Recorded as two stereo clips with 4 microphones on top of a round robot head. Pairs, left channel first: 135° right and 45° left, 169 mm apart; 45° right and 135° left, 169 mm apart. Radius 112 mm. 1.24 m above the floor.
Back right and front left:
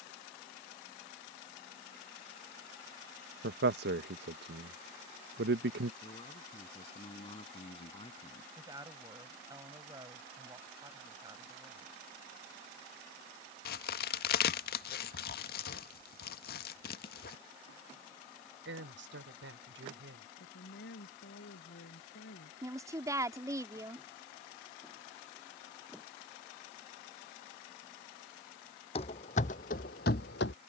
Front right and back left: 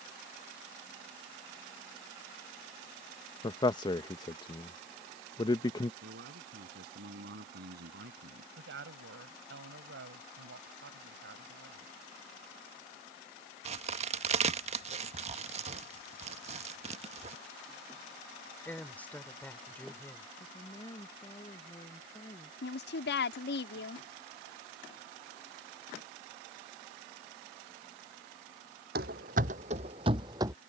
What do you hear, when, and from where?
3.4 s a man speaking: 20° left
6.0 s a man speaking: 165° left
8.6 s a woman speaking: 120° left
13.7 s a crack: 170° right
18.6 s a woman speaking: 35° left
20.4 s a woman speaking: 115° right
22.6 s a woman speaking: 25° right
28.9 s running footsteps: 170° left; by 30.5 s 155° right